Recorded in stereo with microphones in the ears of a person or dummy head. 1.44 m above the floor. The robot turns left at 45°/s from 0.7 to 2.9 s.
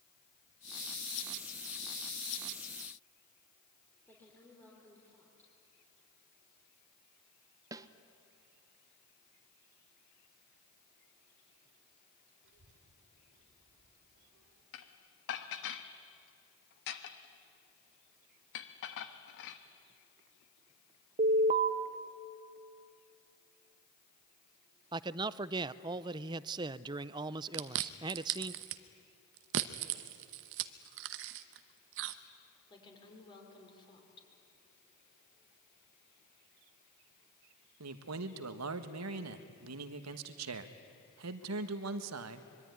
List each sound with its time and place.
4.1 s a woman speaking: 5° left (ahead or behind), 4 m
7.7 s a snare drum: 20° right (ahead or behind), 0.9 m
12.4 s a child speaking: 50° right (ahead or behind), 4 m
14.7 s dishes clattering: 60° left (ahead or behind), 1.3 m
21.2 s an alarm: 35° right (ahead or behind), 1.2 m
24.9 s a man speaking: 25° right (ahead or behind), 0.6 m
27.5 s chewing: 60° right (ahead or behind), 1.0 m
32.7 s a woman speaking: 20° left (ahead or behind), 5.5 m
37.8 s a man speaking: 75° right (ahead or behind), 1.5 m